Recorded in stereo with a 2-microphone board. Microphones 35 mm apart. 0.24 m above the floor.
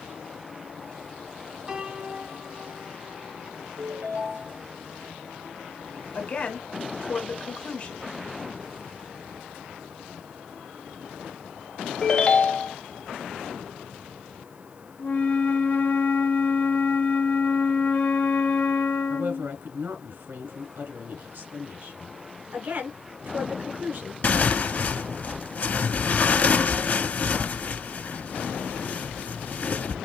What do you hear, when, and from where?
1.7 s a piano: 20° right (ahead or behind), 0.8 m
3.8 s a ringtone: 70° right (ahead or behind), 1.8 m
6.2 s a woman speaking: 40° left (ahead or behind), 1.7 m
12.0 s a ringtone: 25° left (ahead or behind), 0.6 m
15.0 s a flute: 45° left (ahead or behind), 1.9 m
19.1 s a woman speaking: 60° right (ahead or behind), 2 m
22.5 s a woman speaking: 55° right (ahead or behind), 2.5 m
24.2 s tearing paper: 50° left (ahead or behind), 1.3 m